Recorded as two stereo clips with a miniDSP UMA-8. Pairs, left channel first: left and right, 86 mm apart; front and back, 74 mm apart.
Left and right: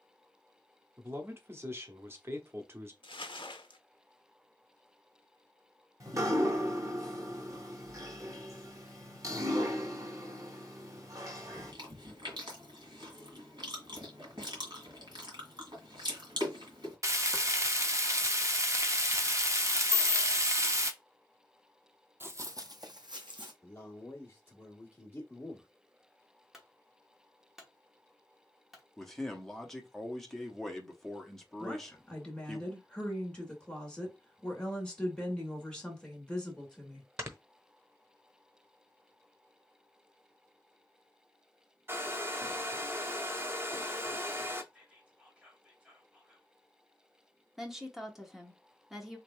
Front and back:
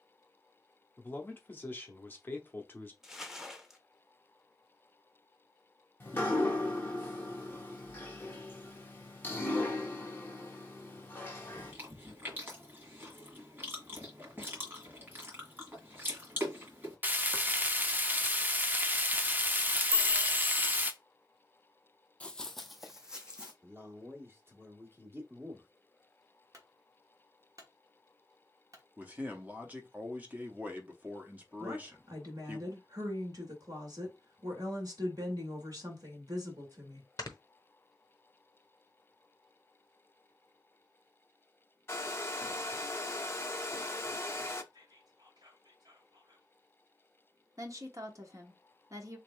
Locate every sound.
1.0 s a man speaking: 50° right, 0.8 m
3.0 s crumpling: 95° left, 0.6 m
6.0 s dripping: 60° right, 1.1 m
11.5 s chewing: 120° right, 1.8 m
17.0 s frying: 125° right, 0.6 m
19.9 s a chime: 130° right, 2 m
22.2 s running footsteps: 55° right, 0.6 m; by 23.5 s 105° right, 1.3 m
23.6 s a man speaking: 140° left, 1.3 m
26.5 s a clunk: 175° right, 1.2 m
29.0 s a man speaking: 170° left, 0.9 m
31.6 s a woman speaking: 165° left, 2.5 m
37.2 s snoring: 35° right, 0.8 m
41.9 s a hair dryer: 40° right, 0.6 m
44.7 s whispering: 165° right, 2.5 m
47.6 s a woman speaking: 175° right, 0.9 m